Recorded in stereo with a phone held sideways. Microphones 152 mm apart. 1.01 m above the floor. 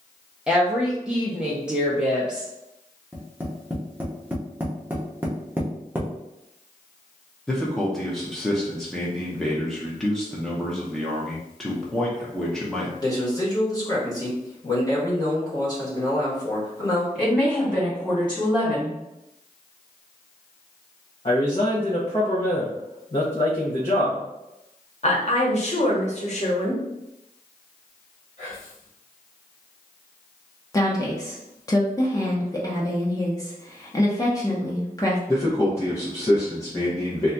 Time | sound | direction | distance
0.5 | a woman speaking | 5° right (ahead or behind) | 0.6 m
3.1 | tapping | 15° right (ahead or behind) | 0.9 m
7.5 | a man speaking | 5° left (ahead or behind) | 0.7 m
13.0 | a man speaking | 25° left (ahead or behind) | 1.5 m
17.1 | a woman speaking | centre (ahead or behind) | 1.7 m
21.2 | a man speaking | 40° left (ahead or behind) | 0.8 m
25.0 | a woman speaking | 50° left (ahead or behind) | 1.0 m
28.4 | whispering | 45° left (ahead or behind) | 1.8 m
30.7 | a woman speaking | 20° left (ahead or behind) | 0.7 m
35.3 | a man speaking | 20° left (ahead or behind) | 0.9 m